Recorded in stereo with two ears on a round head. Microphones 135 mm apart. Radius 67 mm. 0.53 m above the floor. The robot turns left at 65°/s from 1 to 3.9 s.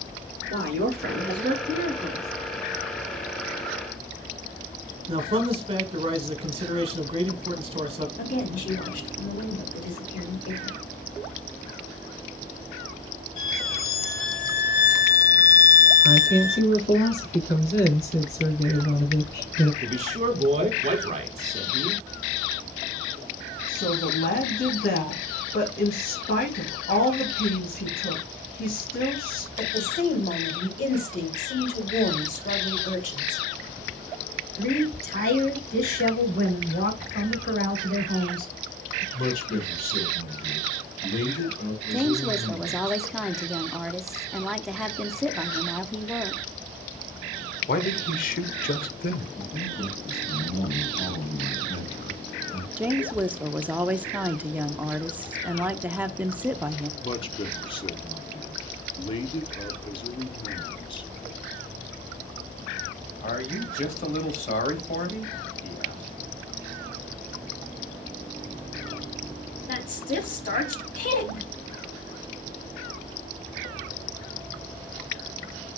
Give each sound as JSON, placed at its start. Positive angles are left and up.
{"t": 0.5, "sound": "a woman speaking", "azimuth_deg": -95, "distance_m": 5.5}
{"t": 5.1, "sound": "a man speaking", "side_deg": -40, "distance_m": 1.5}
{"t": 8.2, "sound": "a woman speaking", "side_deg": 60, "distance_m": 4.0}
{"t": 13.4, "sound": "a violin", "side_deg": 60, "distance_m": 3.0}
{"t": 16.0, "sound": "a woman speaking", "side_deg": 80, "distance_m": 5.0}
{"t": 19.8, "sound": "a man speaking", "side_deg": -50, "distance_m": 1.6}
{"t": 23.7, "sound": "a woman speaking", "side_deg": 65, "distance_m": 3.5}
{"t": 29.6, "sound": "a woman speaking", "side_deg": 55, "distance_m": 3.0}
{"t": 34.6, "sound": "a woman speaking", "side_deg": 80, "distance_m": 5.0}
{"t": 39.1, "sound": "a man speaking", "side_deg": 60, "distance_m": 5.0}
{"t": 41.9, "sound": "a woman speaking", "side_deg": 0, "distance_m": 0.7}
{"t": 47.7, "sound": "a man speaking", "side_deg": 60, "distance_m": 1.5}
{"t": 49.4, "sound": "a man speaking", "side_deg": 40, "distance_m": 4.0}
{"t": 52.8, "sound": "a woman speaking", "side_deg": -10, "distance_m": 0.7}
{"t": 57.0, "sound": "a man speaking", "side_deg": 35, "distance_m": 1.1}
{"t": 63.2, "sound": "a man speaking", "side_deg": 55, "distance_m": 2.5}
{"t": 69.7, "sound": "a woman speaking", "side_deg": 60, "distance_m": 3.5}